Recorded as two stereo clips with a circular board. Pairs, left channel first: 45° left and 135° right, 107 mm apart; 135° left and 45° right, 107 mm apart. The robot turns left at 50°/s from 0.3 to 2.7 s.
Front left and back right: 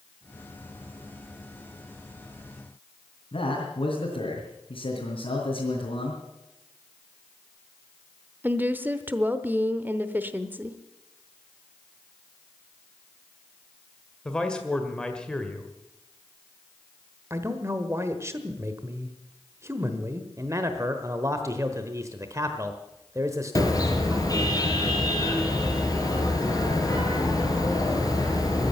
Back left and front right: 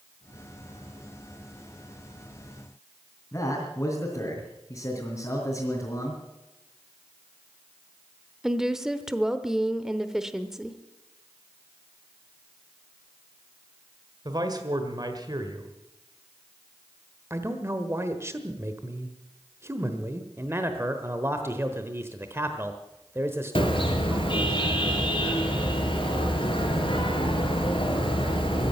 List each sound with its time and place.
3.3 s a man speaking: 75° left, 3 m
8.4 s a woman speaking: 120° right, 0.8 m
14.2 s a man speaking: 35° right, 1.7 m
17.3 s a man speaking: 90° right, 1.2 m
20.4 s a man speaking: 95° right, 1.1 m
23.6 s a car horn: 100° left, 3 m